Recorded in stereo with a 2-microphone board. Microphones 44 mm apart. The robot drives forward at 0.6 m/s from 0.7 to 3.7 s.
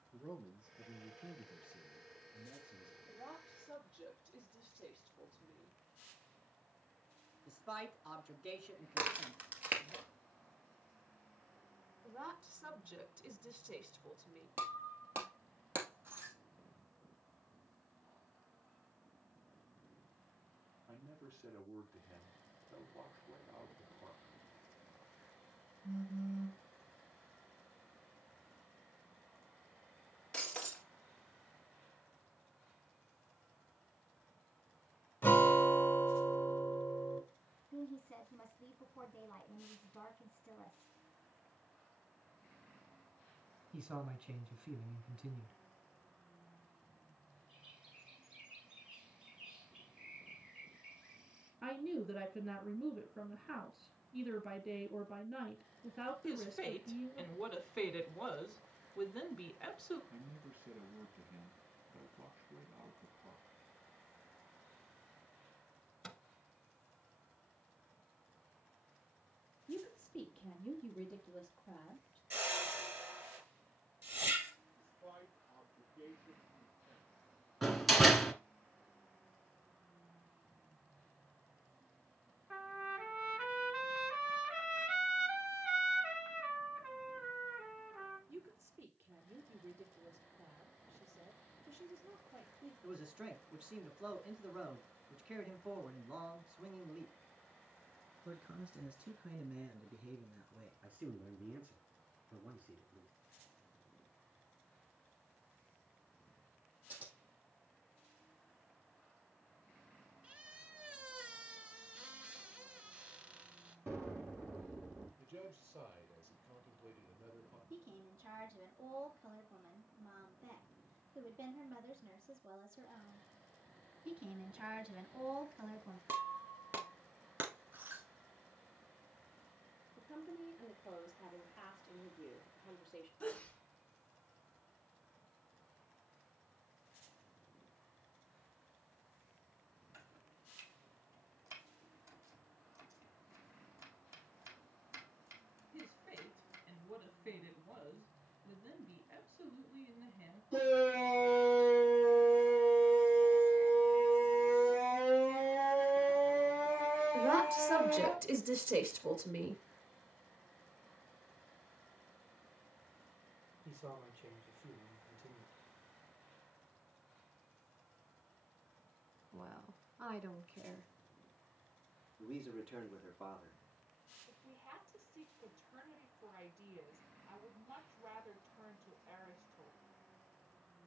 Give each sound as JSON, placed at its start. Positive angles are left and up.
{"t": 0.1, "sound": "a man speaking", "side_deg": -25, "distance_m": 2.5}
{"t": 3.1, "sound": "a woman speaking", "side_deg": -25, "distance_m": 5.0}
{"t": 7.5, "sound": "a man speaking", "side_deg": -15, "distance_m": 1.8}
{"t": 9.0, "sound": "a crack", "side_deg": -35, "distance_m": 1.8}
{"t": 12.0, "sound": "a woman speaking", "side_deg": -30, "distance_m": 1.3}
{"t": 14.6, "sound": "breaking glass", "side_deg": -50, "distance_m": 2.0}
{"t": 20.9, "sound": "a man speaking", "side_deg": -65, "distance_m": 5.5}
{"t": 25.8, "sound": "a phone buzzing", "side_deg": -40, "distance_m": 1.9}
{"t": 30.3, "sound": "breaking glass", "side_deg": 20, "distance_m": 1.6}
{"t": 35.2, "sound": "a guitar", "side_deg": 40, "distance_m": 1.9}
{"t": 37.7, "sound": "a woman speaking", "side_deg": 20, "distance_m": 1.6}
{"t": 43.7, "sound": "a man speaking", "side_deg": -20, "distance_m": 1.3}
{"t": 47.5, "sound": "a bird", "side_deg": -15, "distance_m": 6.5}
{"t": 51.6, "sound": "a woman speaking", "side_deg": -10, "distance_m": 1.7}
{"t": 56.2, "sound": "a woman speaking", "side_deg": 5, "distance_m": 1.4}
{"t": 60.1, "sound": "a man speaking", "side_deg": -50, "distance_m": 3.5}
{"t": 66.0, "sound": "a microwave", "side_deg": 10, "distance_m": 0.8}
{"t": 69.7, "sound": "a woman speaking", "side_deg": -10, "distance_m": 3.0}
{"t": 72.3, "sound": "a whoosh", "side_deg": -60, "distance_m": 2.0}
{"t": 74.8, "sound": "a man speaking", "side_deg": -45, "distance_m": 4.0}
{"t": 77.6, "sound": "a door slam", "side_deg": 0, "distance_m": 1.3}
{"t": 82.5, "sound": "a trumpet", "side_deg": -20, "distance_m": 1.6}
{"t": 88.3, "sound": "a woman speaking", "side_deg": -65, "distance_m": 3.0}
{"t": 92.8, "sound": "a man speaking", "side_deg": -20, "distance_m": 1.6}
{"t": 98.2, "sound": "a man speaking", "side_deg": -40, "distance_m": 1.9}
{"t": 100.8, "sound": "a man speaking", "side_deg": -30, "distance_m": 2.0}
{"t": 106.9, "sound": "scissors", "side_deg": -35, "distance_m": 3.5}
{"t": 110.2, "sound": "a squeak", "side_deg": -25, "distance_m": 0.8}
{"t": 113.9, "sound": "an explosion", "side_deg": -60, "distance_m": 7.0}
{"t": 115.2, "sound": "a man speaking", "side_deg": -70, "distance_m": 3.0}
{"t": 117.7, "sound": "a woman speaking", "side_deg": -55, "distance_m": 3.5}
{"t": 124.0, "sound": "a woman speaking", "side_deg": -30, "distance_m": 1.8}
{"t": 126.1, "sound": "breaking glass", "side_deg": -55, "distance_m": 2.5}
{"t": 130.0, "sound": "a woman speaking", "side_deg": -10, "distance_m": 3.0}
{"t": 133.2, "sound": "a sneeze", "side_deg": 25, "distance_m": 1.4}
{"t": 139.9, "sound": "chopping", "side_deg": -75, "distance_m": 1.9}
{"t": 145.7, "sound": "a woman speaking", "side_deg": -50, "distance_m": 3.0}
{"t": 150.5, "sound": "a shout", "side_deg": -30, "distance_m": 3.5}
{"t": 157.1, "sound": "a woman speaking", "side_deg": -55, "distance_m": 2.0}
{"t": 163.7, "sound": "a man speaking", "side_deg": -65, "distance_m": 3.5}
{"t": 169.3, "sound": "a woman speaking", "side_deg": -30, "distance_m": 1.3}
{"t": 172.2, "sound": "a man speaking", "side_deg": -15, "distance_m": 4.0}
{"t": 174.3, "sound": "a woman speaking", "side_deg": -70, "distance_m": 4.0}